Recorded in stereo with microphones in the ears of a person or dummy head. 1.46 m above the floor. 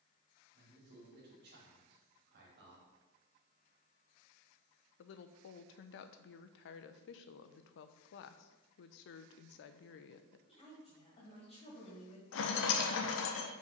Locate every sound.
0.5 s a man speaking: 55° right (ahead or behind), 2 m
5.0 s a woman speaking: 60° left (ahead or behind), 0.5 m
10.5 s a woman speaking: 30° left (ahead or behind), 1.9 m
12.3 s a rattle: 75° left (ahead or behind), 0.8 m